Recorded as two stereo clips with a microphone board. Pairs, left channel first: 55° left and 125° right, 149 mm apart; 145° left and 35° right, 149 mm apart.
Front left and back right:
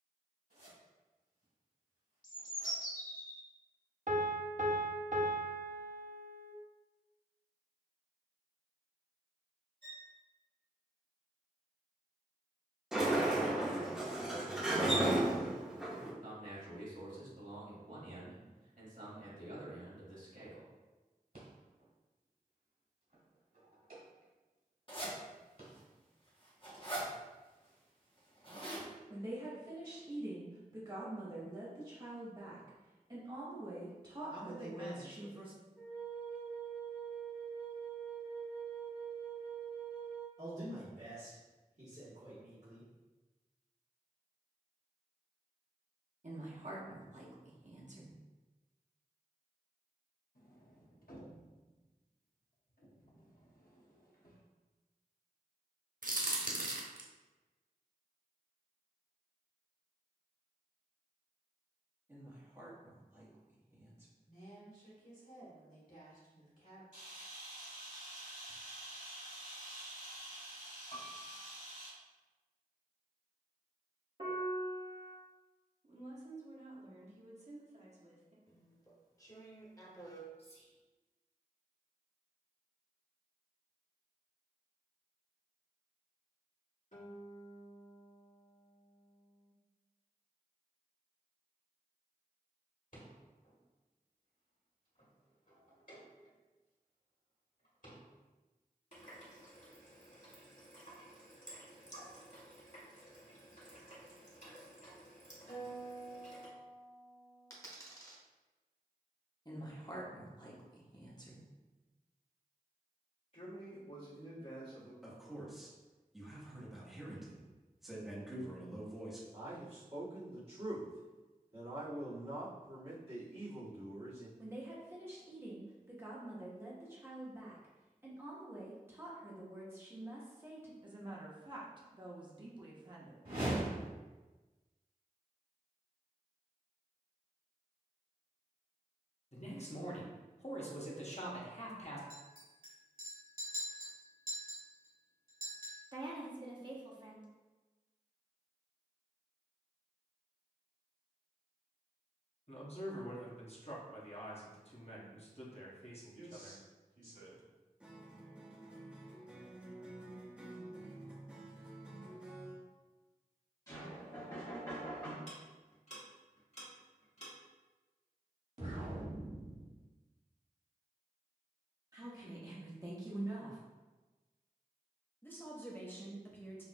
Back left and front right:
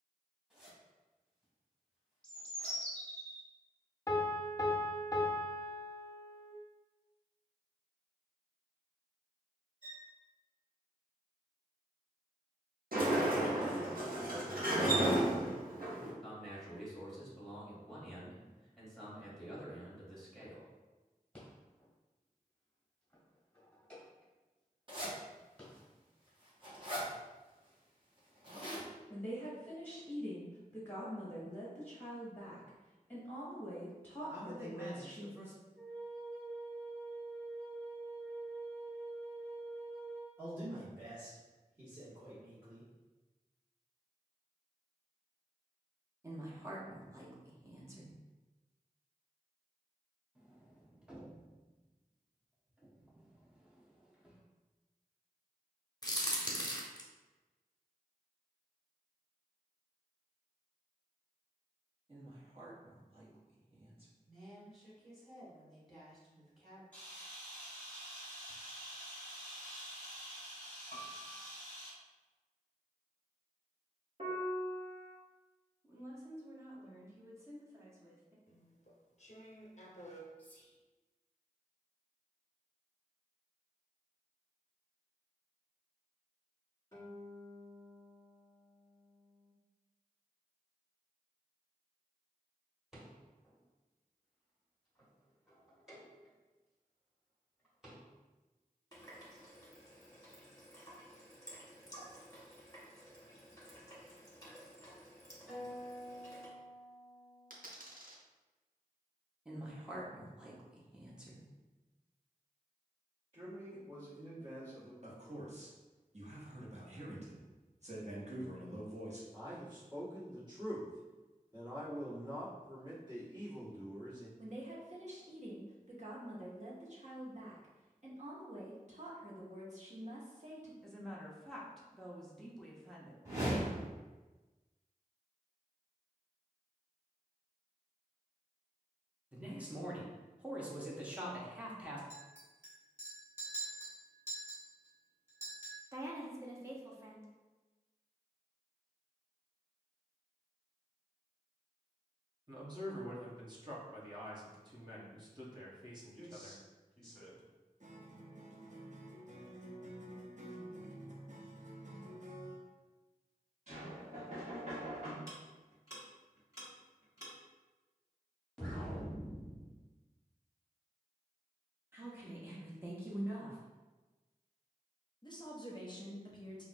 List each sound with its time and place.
0.5 s a zipper: 120° right, 1.8 m
2.2 s a bird: 65° left, 0.7 m
4.1 s a piano: 150° right, 0.5 m
9.8 s a violin: 80° right, 1.6 m
12.9 s a sliding door: 40° right, 0.9 m
16.2 s a man speaking: 125° right, 1.8 m
21.3 s a rattle: 130° right, 1.3 m
24.9 s a zipper: 10° left, 1.2 m
29.1 s a woman speaking: 145° right, 1.1 m
34.3 s a man speaking: 100° right, 1.1 m
35.8 s a flute: 45° right, 1.0 m
40.4 s a man speaking: 105° right, 1.4 m
46.2 s a woman speaking: 100° right, 0.9 m
50.4 s a sliding door: 50° left, 0.7 m
56.0 s a crack: 150° right, 0.7 m
62.1 s a woman speaking: 60° right, 1.3 m
64.2 s a woman speaking: 60° left, 1.5 m
66.9 s a camera shutter: 135° right, 2.0 m
70.9 s a piano: 110° left, 0.6 m
74.2 s a piano: 80° right, 0.8 m
75.8 s a woman speaking: 100° right, 1.1 m
78.5 s chewing: 120° left, 0.5 m
80.4 s whispering: 70° left, 0.9 m
86.9 s a guitar: 80° left, 1.4 m
92.9 s a rattle: 50° left, 1.6 m
98.9 s a running tap: 80° left, 1.2 m
105.5 s a guitar: 50° left, 1.5 m
107.5 s a dropped coin: 15° right, 0.8 m
109.5 s a woman speaking: 40° left, 0.7 m
113.3 s a man speaking: 15° left, 1.5 m
115.0 s a man speaking: 35° right, 1.0 m
119.3 s a man speaking: 85° right, 1.8 m
124.4 s a woman speaking: 55° right, 1.1 m
130.8 s a woman speaking: 130° right, 0.6 m
133.2 s a whoosh: 105° right, 1.7 m
139.3 s a man speaking: 45° left, 0.8 m
142.1 s a clink: 110° right, 1.9 m
145.9 s a woman speaking: 90° right, 0.6 m
152.5 s a man speaking: 20° left, 0.8 m
156.1 s a man speaking: 130° right, 1.8 m
157.8 s a guitar: 45° right, 0.5 m
163.7 s knocking: 10° right, 1.3 m
165.3 s ticking: 30° left, 1.5 m
168.6 s an explosion: 130° right, 1.7 m
171.9 s a woman speaking: 90° right, 0.7 m
175.2 s a woman speaking: 120° left, 0.7 m